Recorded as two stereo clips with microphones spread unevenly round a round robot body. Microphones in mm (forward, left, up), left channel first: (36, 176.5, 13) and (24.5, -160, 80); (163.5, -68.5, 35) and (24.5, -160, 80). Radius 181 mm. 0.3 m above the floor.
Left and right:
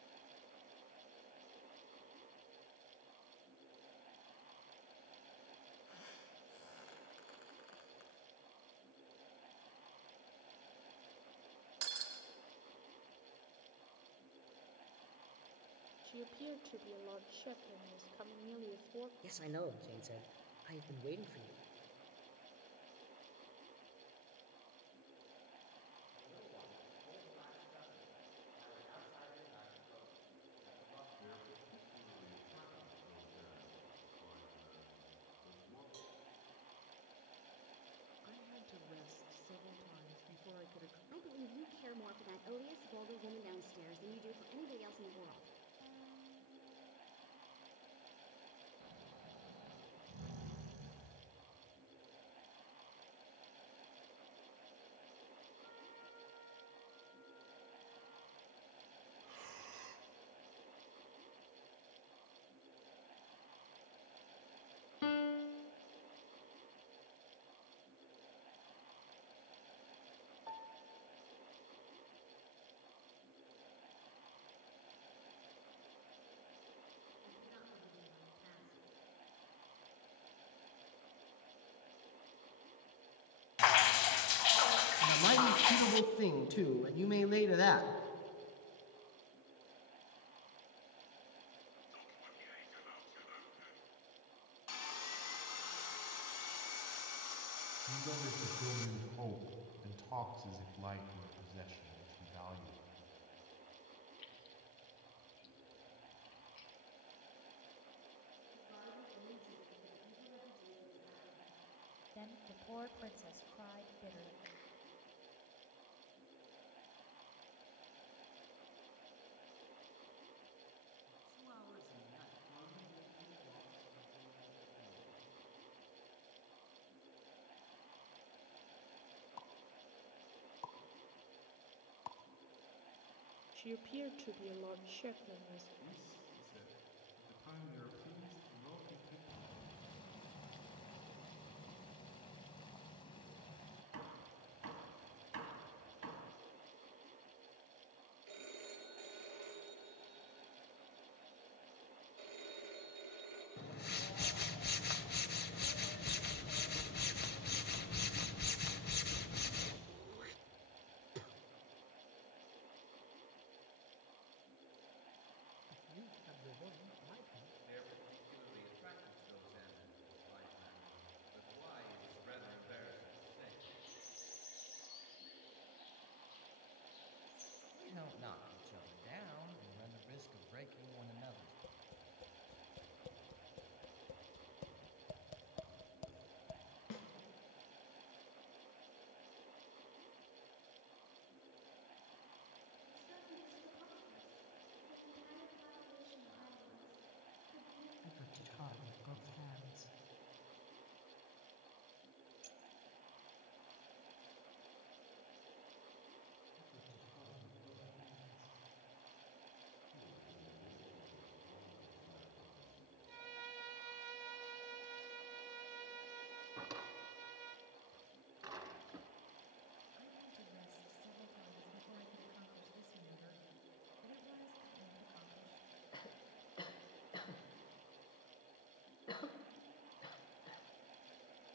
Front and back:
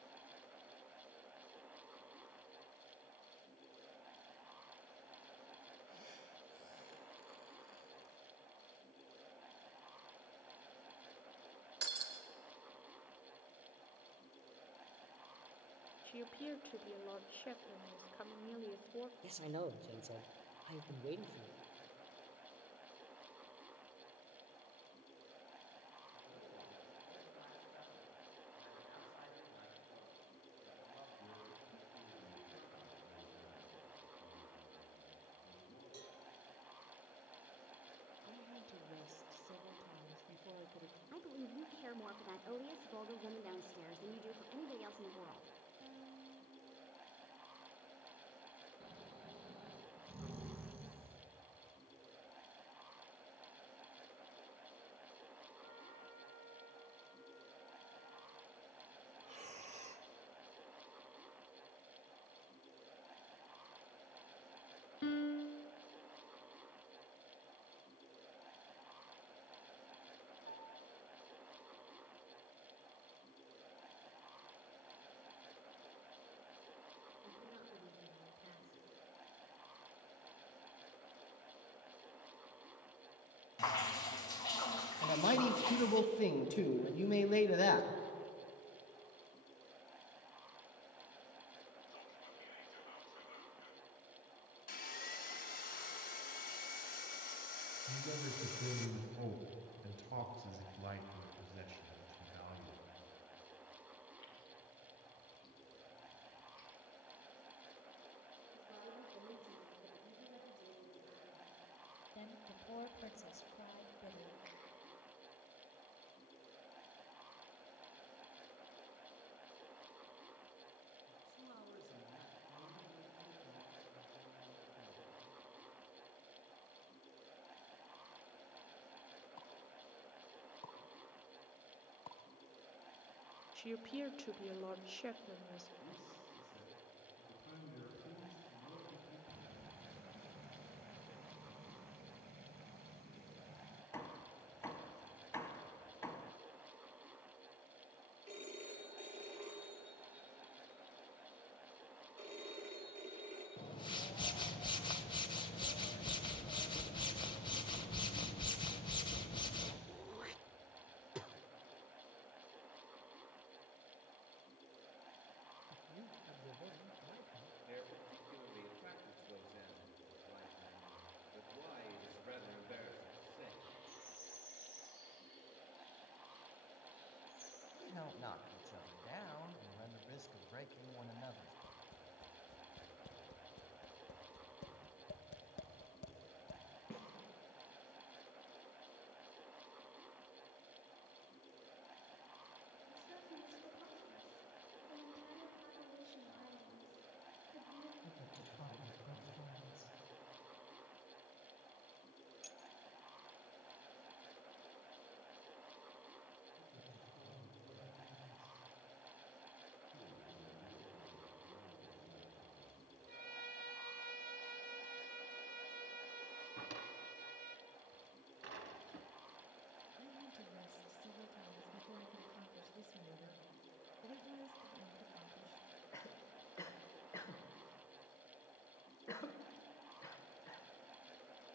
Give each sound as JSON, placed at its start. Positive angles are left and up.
{"t": 5.9, "sound": "a squeak", "azimuth_deg": 140, "distance_m": 4.5}
{"t": 11.8, "sound": "breaking glass", "azimuth_deg": -130, "distance_m": 3.5}
{"t": 16.0, "sound": "a woman speaking", "azimuth_deg": -5, "distance_m": 1.0}
{"t": 19.2, "sound": "a man speaking", "azimuth_deg": -135, "distance_m": 1.1}
{"t": 26.1, "sound": "a man speaking", "azimuth_deg": 170, "distance_m": 9.0}
{"t": 31.2, "sound": "a man speaking", "azimuth_deg": 80, "distance_m": 4.0}
{"t": 35.9, "sound": "a cowbell", "azimuth_deg": -130, "distance_m": 3.5}
{"t": 38.2, "sound": "a woman speaking", "azimuth_deg": -130, "distance_m": 0.9}
{"t": 41.1, "sound": "a woman speaking", "azimuth_deg": -40, "distance_m": 0.9}
{"t": 45.8, "sound": "a guitar", "azimuth_deg": -130, "distance_m": 4.0}
{"t": 48.8, "sound": "snoring", "azimuth_deg": -90, "distance_m": 2.5}
{"t": 55.6, "sound": "a trumpet", "azimuth_deg": -150, "distance_m": 5.0}
{"t": 59.2, "sound": "breathing", "azimuth_deg": -95, "distance_m": 1.9}
{"t": 65.0, "sound": "a piano", "azimuth_deg": 55, "distance_m": 0.7}
{"t": 70.5, "sound": "a piano", "azimuth_deg": 175, "distance_m": 1.5}
{"t": 77.2, "sound": "a woman speaking", "azimuth_deg": -90, "distance_m": 4.5}
{"t": 83.6, "sound": "dripping", "azimuth_deg": 100, "distance_m": 0.7}
{"t": 85.0, "sound": "a man speaking", "azimuth_deg": 50, "distance_m": 1.8}
{"t": 91.9, "sound": "whispering", "azimuth_deg": 65, "distance_m": 2.0}
{"t": 94.7, "sound": "sawing", "azimuth_deg": 55, "distance_m": 2.5}
{"t": 97.9, "sound": "a man speaking", "azimuth_deg": -175, "distance_m": 3.0}
{"t": 104.2, "sound": "keys jangling", "azimuth_deg": 100, "distance_m": 2.5}
{"t": 108.5, "sound": "a woman speaking", "azimuth_deg": -150, "distance_m": 9.5}
{"t": 112.2, "sound": "a woman speaking", "azimuth_deg": 15, "distance_m": 1.6}
{"t": 114.4, "sound": "a finger snap", "azimuth_deg": 155, "distance_m": 3.5}
{"t": 121.1, "sound": "a man speaking", "azimuth_deg": -145, "distance_m": 3.5}
{"t": 122.5, "sound": "a woman speaking", "azimuth_deg": 140, "distance_m": 8.0}
{"t": 129.4, "sound": "a pop", "azimuth_deg": 85, "distance_m": 1.4}
{"t": 133.6, "sound": "a woman speaking", "azimuth_deg": -20, "distance_m": 1.0}
{"t": 135.8, "sound": "a man speaking", "azimuth_deg": 70, "distance_m": 3.0}
{"t": 139.3, "sound": "boiling", "azimuth_deg": 160, "distance_m": 0.5}
{"t": 143.9, "sound": "hammering", "azimuth_deg": -45, "distance_m": 2.0}
{"t": 148.3, "sound": "a phone ringing", "azimuth_deg": -100, "distance_m": 6.0}
{"t": 153.6, "sound": "a whoosh", "azimuth_deg": 55, "distance_m": 1.5}
{"t": 159.9, "sound": "throat clearing", "azimuth_deg": -40, "distance_m": 0.9}
{"t": 165.7, "sound": "a man speaking", "azimuth_deg": -145, "distance_m": 1.1}
{"t": 167.7, "sound": "a man speaking", "azimuth_deg": -110, "distance_m": 6.0}
{"t": 173.6, "sound": "a bird", "azimuth_deg": 140, "distance_m": 3.5}
{"t": 177.7, "sound": "a woman speaking", "azimuth_deg": -25, "distance_m": 2.0}
{"t": 181.6, "sound": "tapping", "azimuth_deg": 65, "distance_m": 1.9}
{"t": 186.9, "sound": "a snare drum", "azimuth_deg": 115, "distance_m": 3.5}
{"t": 192.9, "sound": "a woman speaking", "azimuth_deg": -155, "distance_m": 9.5}
{"t": 198.0, "sound": "a woman speaking", "azimuth_deg": 75, "distance_m": 2.0}
{"t": 202.4, "sound": "keys jangling", "azimuth_deg": -45, "distance_m": 0.8}
{"t": 206.6, "sound": "a woman speaking", "azimuth_deg": 160, "distance_m": 7.5}
{"t": 209.9, "sound": "a man speaking", "azimuth_deg": 110, "distance_m": 9.0}
{"t": 213.1, "sound": "a violin", "azimuth_deg": -110, "distance_m": 2.0}
{"t": 216.6, "sound": "a drawer", "azimuth_deg": -175, "distance_m": 1.6}
{"t": 220.0, "sound": "a woman speaking", "azimuth_deg": -105, "distance_m": 4.5}
{"t": 225.9, "sound": "a cough", "azimuth_deg": 45, "distance_m": 1.7}